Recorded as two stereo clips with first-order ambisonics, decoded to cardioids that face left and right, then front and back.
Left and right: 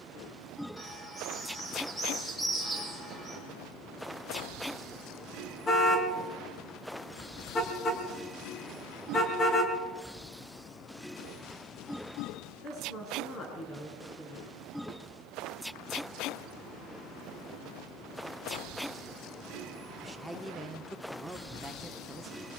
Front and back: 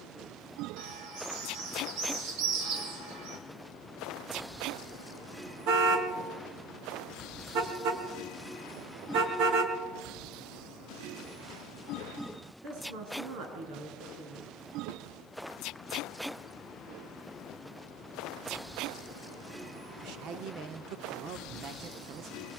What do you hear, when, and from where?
0.8 s a bird: 170° left, 6 m
5.7 s a car horn: 155° left, 4 m
12.6 s a woman speaking: 145° left, 8 m
14.9 s a snare drum: 175° right, 2.5 m
20.0 s a man speaking: 175° right, 1.0 m